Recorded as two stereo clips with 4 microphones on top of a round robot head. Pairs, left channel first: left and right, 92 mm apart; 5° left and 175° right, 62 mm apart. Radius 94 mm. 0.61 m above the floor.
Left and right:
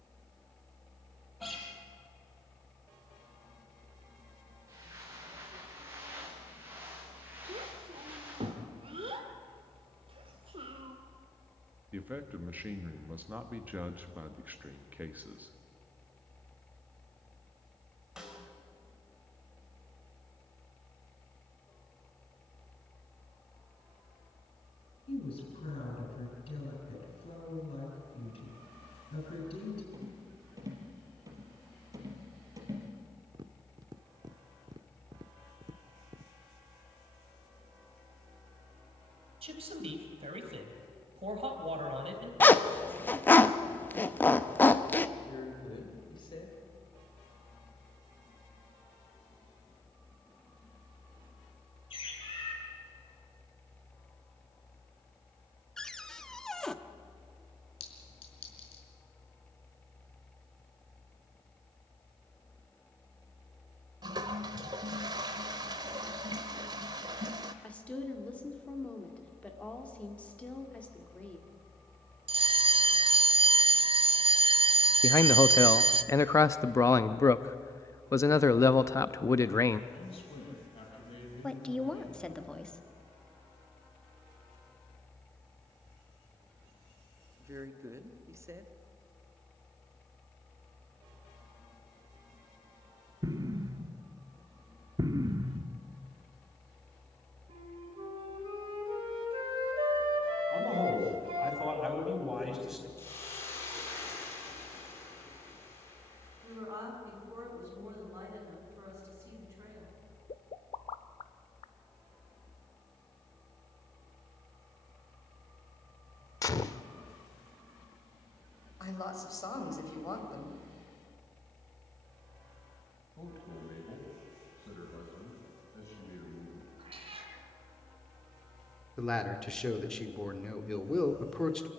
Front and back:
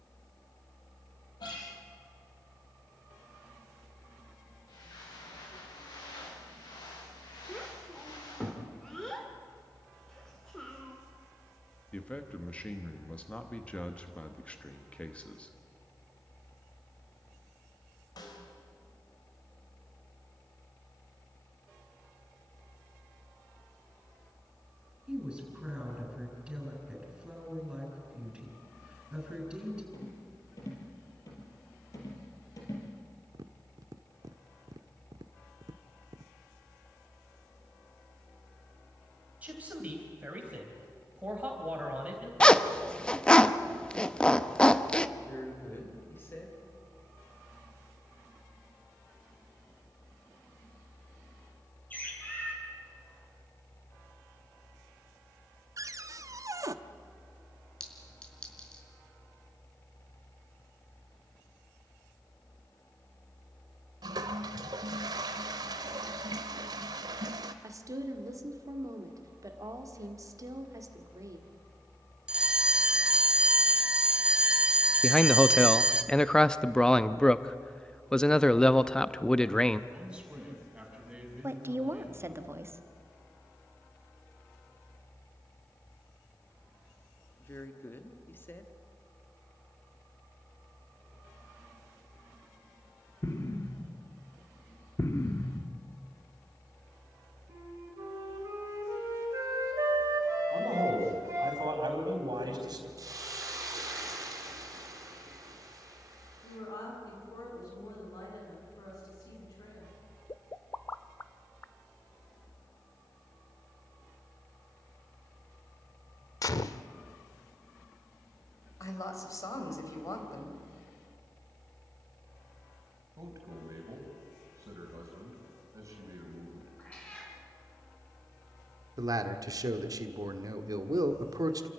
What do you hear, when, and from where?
1.4 s a guitar: straight ahead, 5.5 m
4.7 s footsteps: 35° right, 4 m; by 8.5 s 20° right, 6.5 m
7.5 s a child speaking: 75° right, 1.7 m
11.9 s a man speaking: 40° right, 1.3 m
18.2 s a snare drum: 10° right, 4 m
25.1 s a woman speaking: 110° left, 8.5 m
29.9 s a rattle: 40° right, 3.5 m
33.3 s tapping: 140° right, 0.6 m
39.4 s a man speaking: 105° right, 3.5 m
42.4 s a zipper: 55° left, 1.1 m
45.2 s a woman speaking: 60° left, 3.5 m
51.9 s a bird: 70° left, 8.5 m
55.8 s a cupboard door: 170° left, 1.0 m
57.8 s a clink: 80° left, 5 m
64.0 s a toilet flushing: 145° right, 0.8 m
67.6 s a woman speaking: 165° left, 2 m
72.3 s a bell: 100° right, 0.7 m
75.0 s a man speaking: 75° left, 0.7 m
79.9 s a man speaking: 110° left, 6.5 m
81.4 s a woman speaking: 165° left, 1.4 m
87.4 s a woman speaking: 40° right, 1.6 m
93.2 s an explosion: 45° right, 0.8 m
97.5 s a flute: 125° right, 4.5 m
100.5 s a man speaking: straight behind, 4 m
103.0 s a hiss: 155° left, 4 m
106.4 s a woman speaking: 30° right, 7.5 m
110.3 s a pop: 60° left, 0.6 m
116.4 s a gunshot: 35° left, 0.8 m
118.8 s a woman speaking: 40° left, 4 m
123.2 s a man speaking: 150° left, 3.5 m
126.8 s a cat meowing: 70° right, 3 m
129.0 s a man speaking: 170° left, 1.5 m